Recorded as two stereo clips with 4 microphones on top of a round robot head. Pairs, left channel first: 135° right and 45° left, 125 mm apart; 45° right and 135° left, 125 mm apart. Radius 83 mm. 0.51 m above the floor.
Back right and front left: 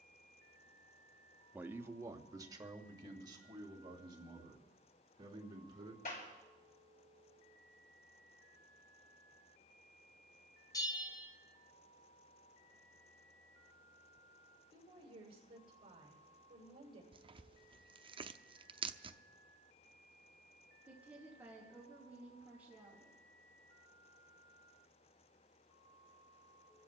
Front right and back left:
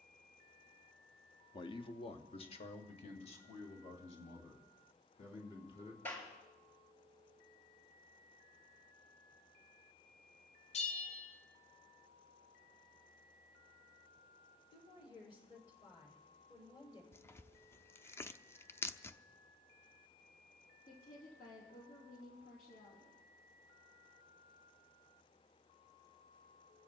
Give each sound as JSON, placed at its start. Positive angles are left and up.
{"t": 1.5, "sound": "a man speaking", "azimuth_deg": -25, "distance_m": 1.0}
{"t": 6.0, "sound": "a clap", "azimuth_deg": -120, "distance_m": 8.5}
{"t": 10.7, "sound": "a bell", "azimuth_deg": -75, "distance_m": 1.7}
{"t": 14.7, "sound": "a woman speaking", "azimuth_deg": 0, "distance_m": 6.5}
{"t": 17.1, "sound": "tearing paper", "azimuth_deg": 20, "distance_m": 0.7}
{"t": 20.9, "sound": "a woman speaking", "azimuth_deg": -30, "distance_m": 4.0}